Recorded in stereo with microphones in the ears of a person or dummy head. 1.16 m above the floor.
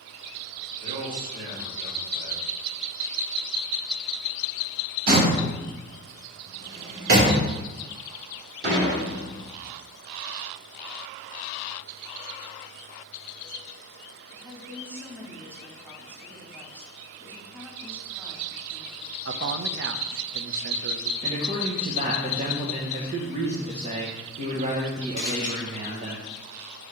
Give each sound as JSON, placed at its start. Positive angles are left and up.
{"t": 0.8, "sound": "a man speaking", "side_deg": -40, "distance_m": 2.5}
{"t": 5.1, "sound": "a door slam", "side_deg": -60, "distance_m": 2.5}
{"t": 8.6, "sound": "dishes clattering", "side_deg": -60, "distance_m": 3.0}
{"t": 14.3, "sound": "a woman speaking", "side_deg": -15, "distance_m": 1.7}
{"t": 19.2, "sound": "a man speaking", "side_deg": -65, "distance_m": 0.6}
{"t": 21.2, "sound": "a man speaking", "side_deg": -35, "distance_m": 1.1}
{"t": 25.2, "sound": "a camera shutter", "side_deg": -35, "distance_m": 3.0}